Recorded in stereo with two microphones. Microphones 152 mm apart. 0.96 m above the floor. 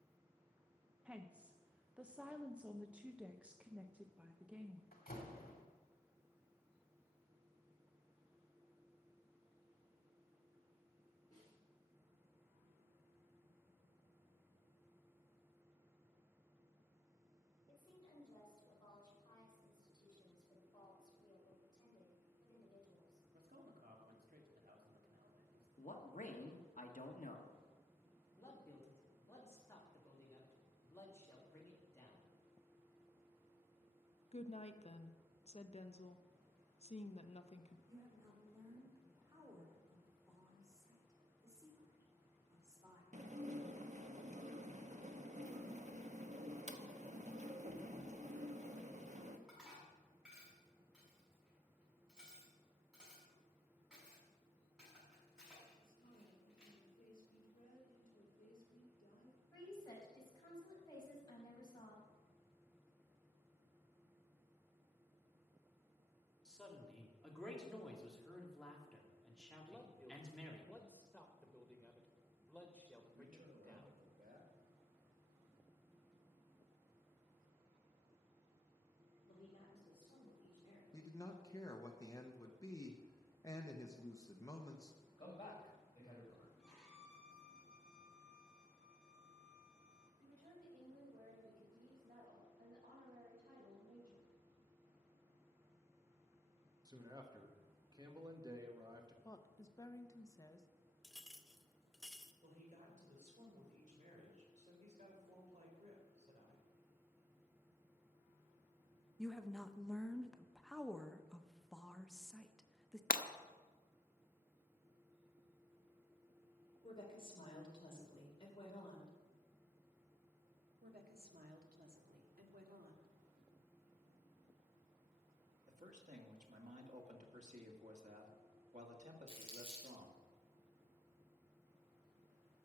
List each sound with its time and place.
1.1 s a woman speaking: 10° right (ahead or behind), 0.6 m
4.9 s a door slam: 85° left, 1.8 m
11.3 s a snare drum: 20° left (ahead or behind), 5.5 m
17.7 s a woman speaking: 30° left (ahead or behind), 4 m
23.3 s a man speaking: 80° right, 1.9 m
25.8 s a man speaking: 60° left (ahead or behind), 1.6 m
28.4 s a man speaking: 15° left (ahead or behind), 2 m
34.3 s a woman speaking: 45° left (ahead or behind), 0.8 m
37.9 s a woman speaking: 20° right (ahead or behind), 3 m
43.1 s dishes clattering: 50° right (ahead or behind), 0.9 m
49.5 s dishes clattering: 5° right (ahead or behind), 5 m
55.8 s a woman speaking: 60° left (ahead or behind), 2.5 m
59.5 s a woman speaking: 25° left (ahead or behind), 4.5 m
66.5 s a man speaking: 5° left (ahead or behind), 2.5 m
69.7 s a man speaking: centre (ahead or behind), 1.3 m
73.0 s a man speaking: 70° right (ahead or behind), 2.5 m
79.3 s a woman speaking: 40° left (ahead or behind), 2.5 m
80.9 s a man speaking: 20° left (ahead or behind), 0.9 m
85.2 s a man speaking: 25° left (ahead or behind), 5 m
86.6 s a violin: 5° left (ahead or behind), 3 m
90.2 s a woman speaking: 80° right, 4.5 m
96.8 s a man speaking: 25° right (ahead or behind), 1.5 m
99.2 s a woman speaking: 20° left (ahead or behind), 0.7 m
101.0 s a clink: centre (ahead or behind), 0.7 m
102.4 s a woman speaking: 55° right (ahead or behind), 3.5 m
109.2 s a woman speaking: 5° left (ahead or behind), 0.8 m
113.1 s breaking glass: 75° left (ahead or behind), 0.6 m
116.8 s a woman speaking: 35° left (ahead or behind), 3.5 m
120.8 s a woman speaking: 85° right, 1.7 m
125.7 s a man speaking: 55° right (ahead or behind), 1.7 m
129.3 s crumpling: 40° right (ahead or behind), 4 m